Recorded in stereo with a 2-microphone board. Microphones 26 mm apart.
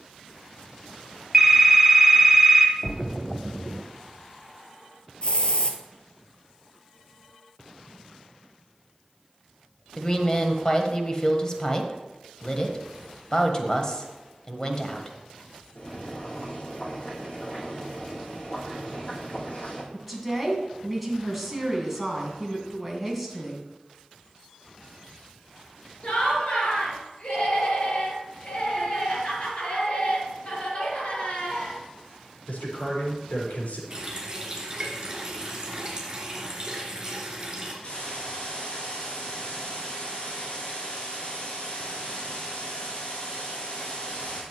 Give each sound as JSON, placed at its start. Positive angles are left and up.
{"t": 1.3, "sound": "a phone ringing", "side_deg": -15, "distance_m": 1.8}
{"t": 2.8, "sound": "a splash", "side_deg": 20, "distance_m": 0.6}
{"t": 5.2, "sound": "a hiss", "side_deg": 45, "distance_m": 1.1}
{"t": 10.0, "sound": "a woman speaking", "side_deg": 25, "distance_m": 1.2}
{"t": 15.8, "sound": "boiling", "side_deg": 60, "distance_m": 4.5}
{"t": 19.9, "sound": "a woman speaking", "side_deg": 0, "distance_m": 2.5}
{"t": 26.0, "sound": "laughter", "side_deg": 45, "distance_m": 4.5}
{"t": 32.5, "sound": "a man speaking", "side_deg": 75, "distance_m": 3.5}
{"t": 33.9, "sound": "a running tap", "side_deg": -25, "distance_m": 3.0}
{"t": 37.8, "sound": "a hiss", "side_deg": 40, "distance_m": 5.0}